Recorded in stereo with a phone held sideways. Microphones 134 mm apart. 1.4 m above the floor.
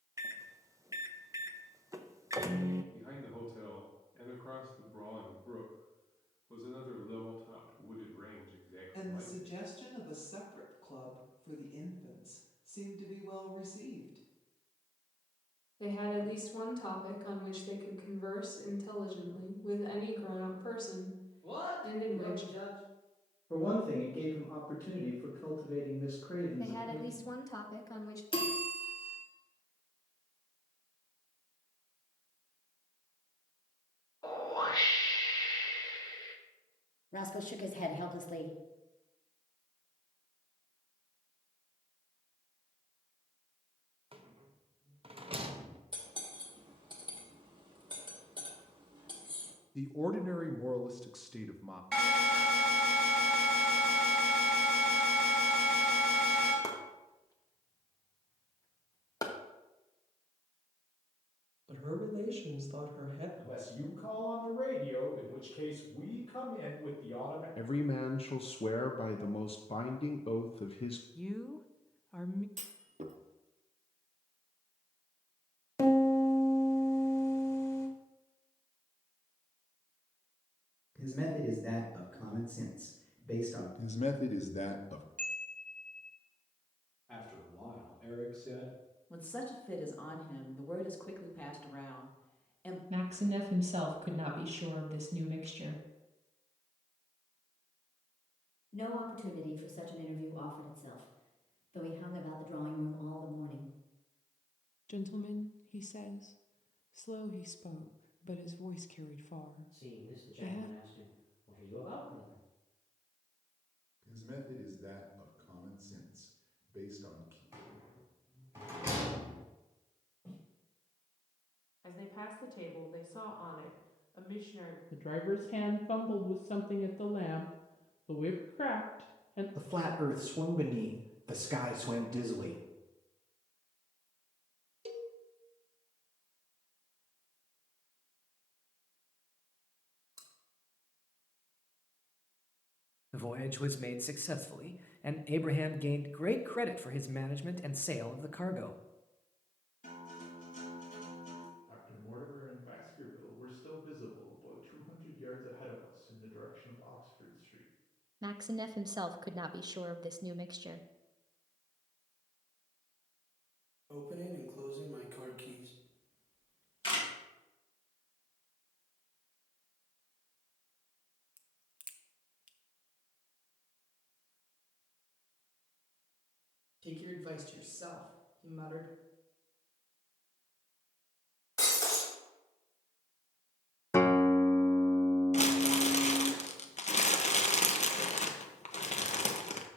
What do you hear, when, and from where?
0.2 s a microwave: 25° right (ahead or behind), 0.6 m
2.9 s a man speaking: 20° left (ahead or behind), 1.6 m
8.9 s a woman speaking: 50° left (ahead or behind), 4 m
15.8 s a woman speaking: 35° left (ahead or behind), 2.5 m
21.4 s a man speaking: 40° left (ahead or behind), 2.5 m
23.5 s a man speaking: 25° left (ahead or behind), 1.7 m
26.6 s a woman speaking: 25° left (ahead or behind), 1.1 m
28.3 s a bell: 40° left (ahead or behind), 1.3 m
34.2 s a whoosh: 30° left (ahead or behind), 0.8 m
37.1 s a woman speaking: 75° left (ahead or behind), 1.2 m
44.1 s a rattle: 45° right (ahead or behind), 0.6 m
45.9 s cutlery clinking: 35° right (ahead or behind), 1.5 m
49.8 s a man speaking: centre (ahead or behind), 0.6 m
51.9 s an alarm: 5° left (ahead or behind), 3.5 m
56.6 s chopping: 25° left (ahead or behind), 1.0 m
61.7 s a woman speaking: 50° right (ahead or behind), 1.5 m
63.4 s a man speaking: 40° left (ahead or behind), 3 m
67.6 s a man speaking: 45° left (ahead or behind), 0.5 m
71.2 s a woman speaking: 5° left (ahead or behind), 0.5 m
72.6 s a clunk: 60° right (ahead or behind), 0.7 m
75.8 s a piano: 25° left (ahead or behind), 1.2 m
81.0 s a man speaking: 10° left (ahead or behind), 3.5 m
83.8 s a man speaking: 55° left (ahead or behind), 0.8 m
85.2 s a chime: 70° right (ahead or behind), 0.7 m
87.1 s a man speaking: 5° left (ahead or behind), 1.8 m
89.1 s a woman speaking: 10° left (ahead or behind), 1.6 m
92.9 s a woman speaking: 50° right (ahead or behind), 1.2 m
98.7 s a woman speaking: 75° left (ahead or behind), 2.5 m
104.9 s a woman speaking: 65° left (ahead or behind), 0.6 m
109.7 s a man speaking: 75° left (ahead or behind), 2.5 m
114.0 s a man speaking: 20° right (ahead or behind), 2 m
117.5 s a rattle: 20° right (ahead or behind), 4.5 m
120.2 s footsteps: 15° left (ahead or behind), 4 m
121.8 s a woman speaking: 35° left (ahead or behind), 1.8 m
124.9 s a woman speaking: 60° left (ahead or behind), 0.6 m
129.6 s a man speaking: 30° right (ahead or behind), 0.9 m
134.8 s a cowbell: 50° right (ahead or behind), 0.8 m
140.2 s chewing: 25° right (ahead or behind), 1.5 m
143.1 s a man speaking: 15° left (ahead or behind), 0.5 m
149.8 s a guitar: 75° left (ahead or behind), 4.5 m
151.7 s a man speaking: 60° left (ahead or behind), 2 m
158.2 s a woman speaking: 30° right (ahead or behind), 0.5 m
163.9 s keys jangling: 20° right (ahead or behind), 1.3 m
166.8 s a camera shutter: 40° left (ahead or behind), 1.9 m
171.4 s a crack: 10° right (ahead or behind), 0.6 m
176.8 s a woman speaking: 40° right (ahead or behind), 2.5 m
181.6 s breaking glass: 25° left (ahead or behind), 2.5 m
183.9 s a guitar: 20° left (ahead or behind), 0.7 m
185.3 s crumpling: 60° left (ahead or behind), 0.7 m